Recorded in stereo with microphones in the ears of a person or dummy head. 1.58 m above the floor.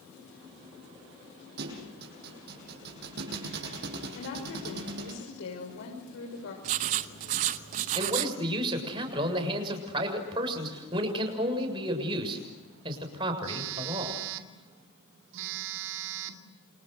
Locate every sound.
1.6 s a thud: 65° right (ahead or behind), 8 m
4.1 s a woman speaking: 80° left, 6.5 m
6.6 s writing: 30° right (ahead or behind), 0.9 m
8.0 s a man speaking: 30° right (ahead or behind), 7 m
13.4 s a phone buzzing: 65° right (ahead or behind), 2.5 m